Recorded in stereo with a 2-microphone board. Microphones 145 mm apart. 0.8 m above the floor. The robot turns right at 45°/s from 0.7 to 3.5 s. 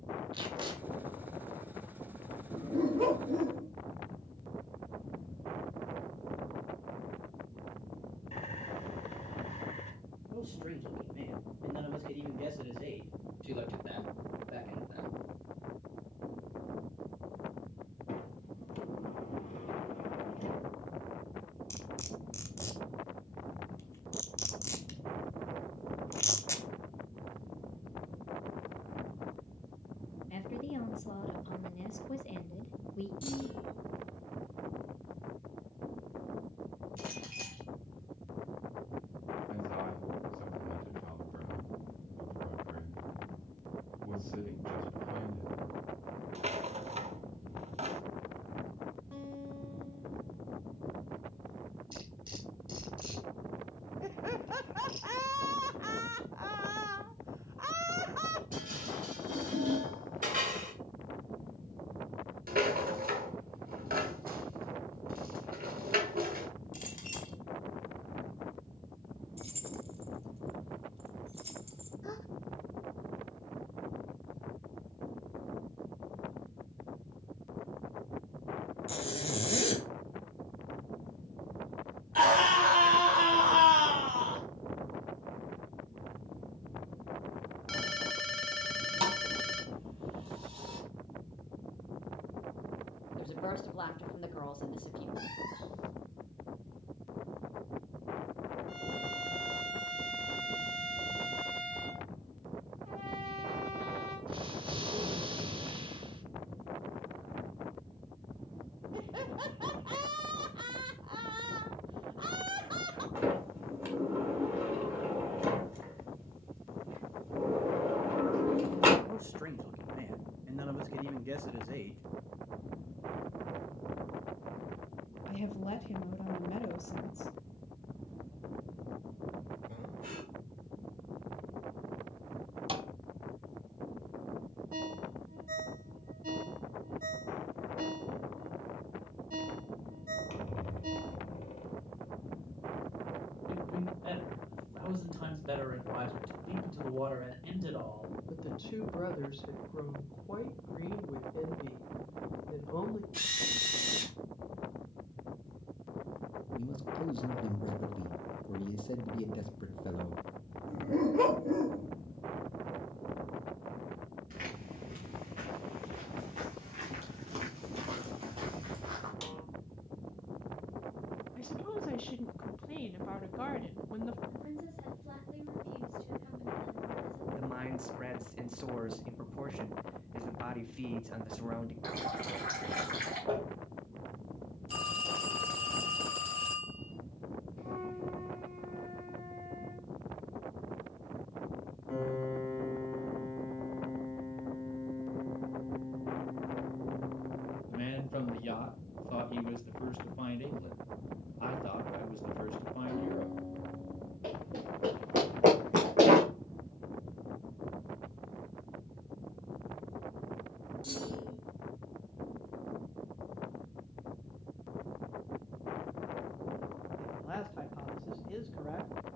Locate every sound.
0.3 s tape being pulled: 35° right (ahead or behind), 1.2 m
2.5 s a dog barking: 160° right, 3 m; by 3.7 s 115° right, 3 m
8.3 s a bird: 45° left (ahead or behind), 2.5 m
10.3 s a man speaking: 60° right (ahead or behind), 3.5 m
13.4 s a man speaking: 80° right, 4 m
18.1 s a sliding door: 55° left (ahead or behind), 1.8 m
21.7 s cutlery clinking: 20° left (ahead or behind), 0.9 m
30.3 s a woman speaking: 50° left (ahead or behind), 0.9 m
33.2 s a clunk: 35° left (ahead or behind), 1.6 m
37.0 s a clink: 80° right, 3 m
39.5 s a man speaking: 70° right (ahead or behind), 4.5 m
46.4 s a rattle: 50° right (ahead or behind), 0.5 m
49.1 s a guitar: 15° right (ahead or behind), 2 m
51.9 s cutlery clinking: 35° right (ahead or behind), 3.5 m
54.0 s laughter: 20° right (ahead or behind), 0.6 m
58.5 s dishes clattering: 65° right (ahead or behind), 3 m
62.5 s a rattle: 80° right, 1.3 m
66.7 s a clink: 65° left (ahead or behind), 2 m
69.4 s keys jangling: 40° right (ahead or behind), 0.8 m
72.0 s a gasp: 25° left (ahead or behind), 0.6 m
78.9 s a zipper: 40° left (ahead or behind), 1.1 m
82.2 s a scream: 70° right (ahead or behind), 3 m
87.7 s a ringtone: 5° left (ahead or behind), 1.0 m
89.0 s a thud: 40° right (ahead or behind), 1.8 m
93.2 s a woman speaking: 35° left (ahead or behind), 1.1 m
95.2 s a cat meowing: 25° left (ahead or behind), 0.7 m
98.7 s a violin: centre (ahead or behind), 2.5 m
102.8 s a trumpet: 50° right (ahead or behind), 3 m
104.3 s an explosion: 35° right (ahead or behind), 0.7 m
108.9 s laughter: 30° right (ahead or behind), 1.0 m
113.2 s a sliding door: 15° right (ahead or behind), 2.5 m
119.1 s a man speaking: 15° right (ahead or behind), 0.7 m
125.3 s a woman speaking: 50° left (ahead or behind), 1.1 m
129.7 s breathing: 70° right (ahead or behind), 4.5 m
132.7 s a thud: 40° right (ahead or behind), 0.6 m
134.7 s a ringtone: 70° right (ahead or behind), 0.7 m
140.3 s a squeak: 50° left (ahead or behind), 1.1 m
143.5 s a man speaking: 35° right (ahead or behind), 3 m
148.3 s a woman speaking: 30° left (ahead or behind), 1.3 m
153.1 s a drill: 70° right (ahead or behind), 4.5 m
156.5 s a man speaking: 35° left (ahead or behind), 0.8 m
160.7 s a dog barking: 80° right, 4 m
164.3 s footsteps: 65° right (ahead or behind), 4 m; by 169.1 s 30° right (ahead or behind), 2.5 m
169.2 s a snare drum: 5° left (ahead or behind), 1.7 m
171.4 s a woman speaking: 10° left (ahead or behind), 0.7 m
174.3 s a woman speaking: 55° right (ahead or behind), 2.5 m
177.4 s a man speaking: 5° right (ahead or behind), 1.2 m
181.8 s a running tap: 85° right, 3 m
183.3 s crumpling: 35° right (ahead or behind), 1.6 m
184.7 s a phone ringing: 45° right (ahead or behind), 3.5 m
187.6 s a flute: 70° right (ahead or behind), 3.5 m
191.9 s a piano: 5° left (ahead or behind), 3 m
197.7 s a man speaking: 65° left (ahead or behind), 1.3 m
202.9 s a guitar: 65° right (ahead or behind), 4 m
204.2 s running footsteps: 65° right (ahead or behind), 4 m; by 206.3 s 50° right (ahead or behind), 3 m
210.8 s a clunk: 35° right (ahead or behind), 2.5 m
217.0 s a man speaking: 5° left (ahead or behind), 0.7 m